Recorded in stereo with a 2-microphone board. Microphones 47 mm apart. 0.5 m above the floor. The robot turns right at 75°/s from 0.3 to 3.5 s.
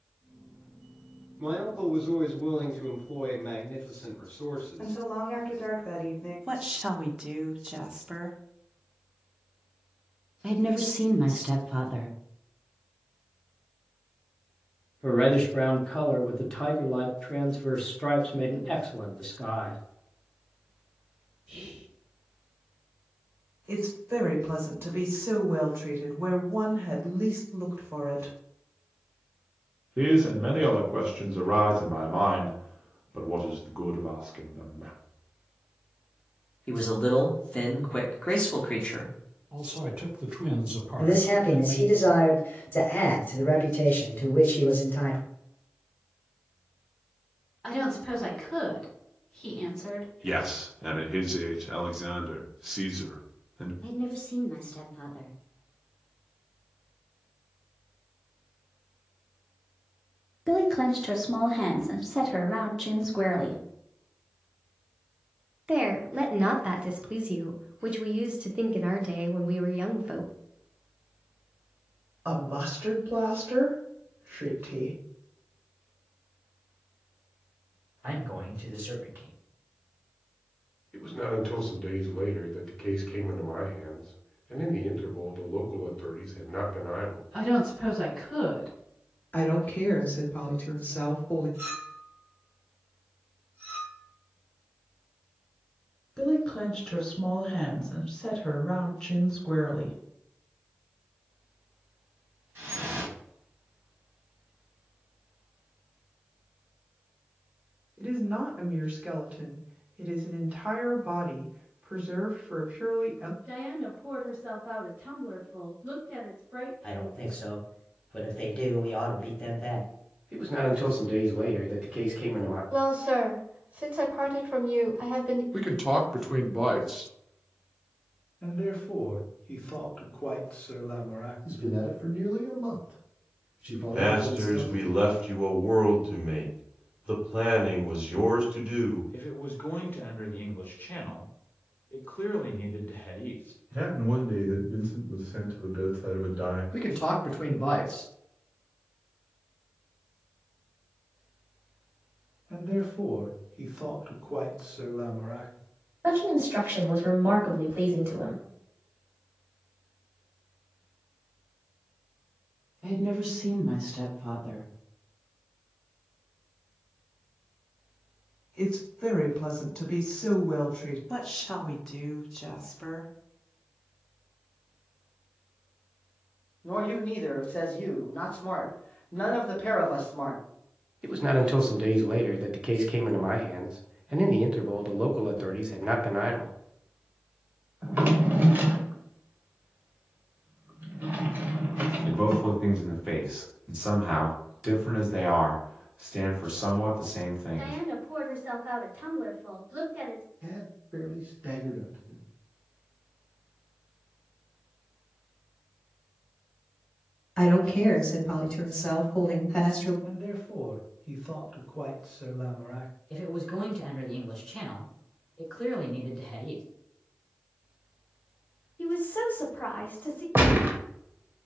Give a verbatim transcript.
My uncle was always willing to employ magnificent resources. Until long after dark that evening. What shall we do, Jasper? I had never seen my stepfather. A reddish-brown color with the tiger-like transverse stripes made an excellent disguise. It's very pleasant to be so well treated where one had least looked for it. These and many other questions arise in my mind, but what is the good of asking them? He was a little, thin, quick, graceful creature. Also, I took the twins apart. In this happiness, he desired to add to the reputation to which he was entitled. I don't suppose I could, he answered. Yes, and at his age, Alexander, Caesar, and... I had never seen my stepfather. Billy clenched her small hands and set her round chin squarely. There, let not that displease you, which we used to think in our day when we were young folk. A mustard plaster? Shrieked he. I'm going to the Serpent King. It was not until some days later that the case came into my hands, and in the interval the local authorities had not been idle. I don't suppose I could. I don't care, said Polly to himself, holding... Billy clenched her small hands and set her round chin squarely. It is not a mere skeleton. It is an entire body, preserved for a purely... Diana poured herself out a tumblerful, looked at its bright... I don't think so. But if they do, we ought to beat them then. It was not until some days later that the case came into my... Well, sir, since I parted from you, I have been... We can talk between bites. And therefore, he thought to quite Sir Lamorac. He's been at it for nearly a month. Masters, we left you a world to make. The planning was yours to do. If it was going to enter the English Channel, it clearly needed to head east. It happened one day that Vincent was sent to the bedside of a dying... We can talk between bites. And therefore, he thought to quite Sir Lamorac. Such an instruction was remarkably pleasing to him. I had never seen my stepfather. It's very pleasant to be so well treated. What shall we do, Jasper? Nor you neither, says you. Not smart. None of the pair of us smart. It was not until some days later that the case came into my hands, and in the interval the local authorities had not been idle. They both look things in the face, and somehow, different as they are, stand for somewhat the same thing. Diana poured herself out a tumblerful, looked at its head, fairly staggered up to them. I don't care, said Polly to herself, holding fast her... And therefore, he thought to quite Sir Lamorac. If it was going to enter the English Channel, it clearly needed to head east. He was so surprised to see...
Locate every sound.
1.4 s a man speaking: 50° right, 1.4 m; by 5.0 s 110° left, 1.4 m
4.8 s a woman speaking: 20° left (ahead or behind), 1.2 m
6.5 s a woman speaking: 20° right (ahead or behind), 0.6 m
10.4 s a woman speaking: 20° right (ahead or behind), 0.7 m
15.0 s a man speaking: 10° left (ahead or behind), 0.8 m
21.5 s whispering: 15° right (ahead or behind), 1.3 m
23.7 s a woman speaking: 60° right (ahead or behind), 1.6 m
30.0 s a man speaking: 15° right (ahead or behind), 0.8 m
36.7 s a man speaking: 25° left (ahead or behind), 1.0 m
39.5 s a man speaking: 25° right (ahead or behind), 1.0 m
41.0 s a man speaking: 45° left (ahead or behind), 1.3 m
47.6 s a woman speaking: 10° left (ahead or behind), 1.8 m
50.2 s a man speaking: 10° right (ahead or behind), 0.8 m
53.8 s a woman speaking: 25° left (ahead or behind), 1.0 m
60.5 s a woman speaking: 5° right (ahead or behind), 0.9 m
65.7 s a woman speaking: 25° right (ahead or behind), 0.7 m
72.2 s a woman speaking: 55° right (ahead or behind), 1.8 m
78.0 s a man speaking: 50° right (ahead or behind), 2 m
80.9 s a man speaking: 10° left (ahead or behind), 1.4 m
87.3 s a woman speaking: 5° right (ahead or behind), 2.5 m
89.3 s a woman speaking: 40° left (ahead or behind), 1.1 m
91.6 s a clink: 60° right (ahead or behind), 1.9 m
96.2 s a woman speaking: 5° left (ahead or behind), 1.9 m
102.5 s dripping: 65° right (ahead or behind), 1.5 m
108.0 s a woman speaking: 35° right (ahead or behind), 1.4 m
113.5 s a woman speaking: 35° right (ahead or behind), 2 m
116.8 s a man speaking: 20° left (ahead or behind), 1.4 m
120.3 s a man speaking: 20° right (ahead or behind), 1.3 m
122.7 s a woman speaking: 35° right (ahead or behind), 1.5 m
125.5 s a man speaking: 5° right (ahead or behind), 0.8 m
128.4 s a man speaking: 20° left (ahead or behind), 1.2 m
131.4 s a man speaking: 30° right (ahead or behind), 1.9 m
133.9 s a man speaking: 25° right (ahead or behind), 1.7 m
139.1 s a man speaking: 45° left (ahead or behind), 1.0 m
143.7 s a man speaking: 40° right (ahead or behind), 2 m
146.7 s a man speaking: 15° left (ahead or behind), 0.8 m
152.5 s a man speaking: 15° right (ahead or behind), 1.6 m
156.0 s a woman speaking: 50° right (ahead or behind), 1.5 m
162.8 s a woman speaking: 15° right (ahead or behind), 2 m
168.6 s a woman speaking: 20° left (ahead or behind), 1.1 m
171.1 s a woman speaking: 5° left (ahead or behind), 0.9 m
176.6 s a man speaking: 30° left (ahead or behind), 1.2 m
181.0 s a man speaking: 20° right (ahead or behind), 0.7 m
187.8 s a drawer: 45° right (ahead or behind), 0.7 m
192.1 s a man speaking: 20° right (ahead or behind), 1.2 m
197.6 s a woman speaking: 40° right (ahead or behind), 2 m
200.4 s a man speaking: 40° right (ahead or behind), 1.2 m
207.4 s a woman speaking: 10° left (ahead or behind), 1.6 m
210.0 s a man speaking: 10° right (ahead or behind), 2 m
213.1 s a man speaking: 5° left (ahead or behind), 2 m
218.8 s a woman speaking: 40° left (ahead or behind), 1.0 m
220.3 s a gunshot: 45° right (ahead or behind), 0.7 m